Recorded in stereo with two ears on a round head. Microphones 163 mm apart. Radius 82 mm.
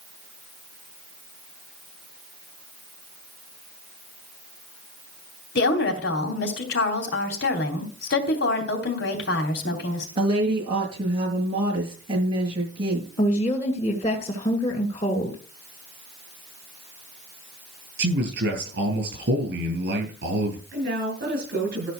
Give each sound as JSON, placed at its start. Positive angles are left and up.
{"t": 5.5, "sound": "a woman speaking", "side_deg": 70, "distance_m": 3.0}
{"t": 10.2, "sound": "a woman speaking", "side_deg": -30, "distance_m": 7.5}
{"t": 13.2, "sound": "a woman speaking", "side_deg": 25, "distance_m": 2.0}
{"t": 18.0, "sound": "a man speaking", "side_deg": -65, "distance_m": 5.5}
{"t": 20.7, "sound": "a woman speaking", "side_deg": -55, "distance_m": 7.0}